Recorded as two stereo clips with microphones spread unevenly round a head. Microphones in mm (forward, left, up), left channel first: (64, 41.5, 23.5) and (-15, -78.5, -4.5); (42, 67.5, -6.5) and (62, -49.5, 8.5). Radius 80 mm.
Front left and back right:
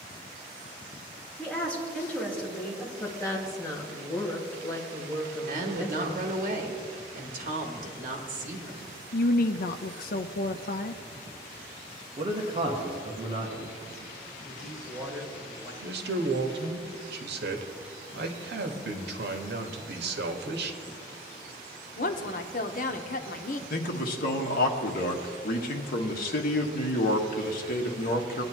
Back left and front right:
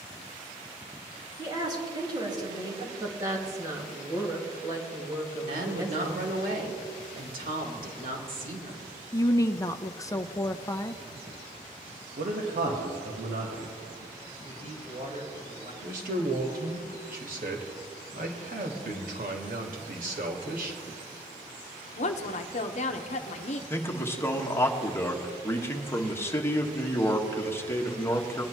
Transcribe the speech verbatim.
He asked interestedly, but that's not work like the work of Anne did not run away, and Tom did not see her. You need not look so horrified. What are the causes of monotony? Mister Walton, she said, I have been trying not to be selfish. Once when I fell down and cut my knee. Think of the stone aqueduct reaching from the city of New York to the state of North Carolina.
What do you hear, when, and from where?
1.4 s a woman speaking: 25° right, 3.5 m
3.0 s a woman speaking: 15° right, 2 m
5.4 s a woman speaking: 95° right, 2.5 m
9.1 s a woman speaking: 35° left, 0.6 m
12.2 s a man speaking: 75° right, 1.4 m
14.4 s a man speaking: 45° right, 4.5 m
15.8 s a man speaking: 125° right, 1.5 m
22.0 s a woman speaking: 100° left, 0.9 m
23.7 s a man speaking: 30° left, 1.6 m